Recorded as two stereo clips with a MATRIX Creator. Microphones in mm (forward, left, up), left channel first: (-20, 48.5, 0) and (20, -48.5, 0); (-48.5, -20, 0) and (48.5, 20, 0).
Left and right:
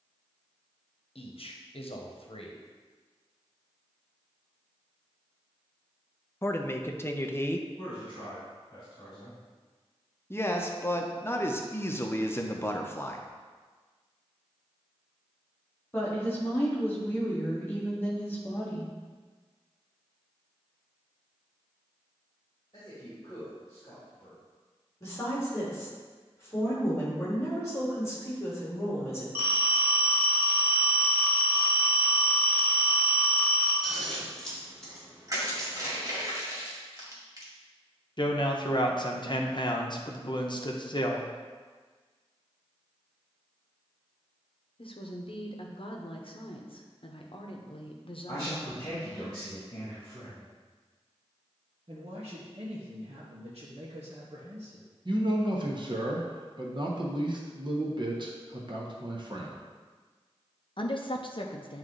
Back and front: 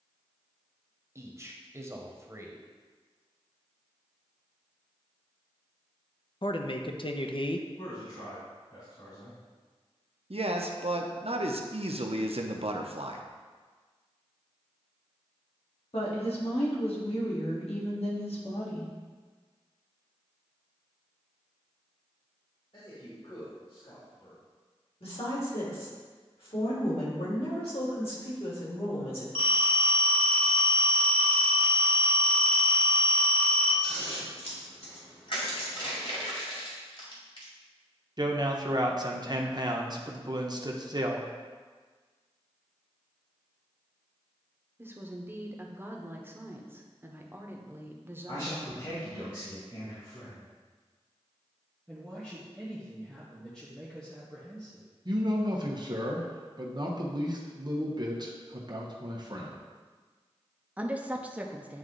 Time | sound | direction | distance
1.1 | a man speaking | 85° left | 0.9 m
6.4 | a man speaking | 175° left | 0.6 m
7.8 | a man speaking | 165° left | 2.5 m
10.3 | a man speaking | 45° left | 0.7 m
15.9 | a woman speaking | straight behind | 1.7 m
22.7 | a man speaking | 170° left | 2.5 m
25.0 | a woman speaking | 175° left | 2.5 m
29.4 | a phone ringing | 140° right | 2.5 m
33.8 | scissors | 165° right | 2.5 m
35.3 | crushing | 125° right | 2 m
38.2 | a man speaking | 70° left | 0.7 m
44.8 | a woman speaking | 90° left | 0.8 m
48.3 | a man speaking | 165° left | 2 m
51.9 | a man speaking | 70° right | 1.2 m
55.0 | a man speaking | 25° right | 1.1 m
60.8 | a woman speaking | 95° left | 0.5 m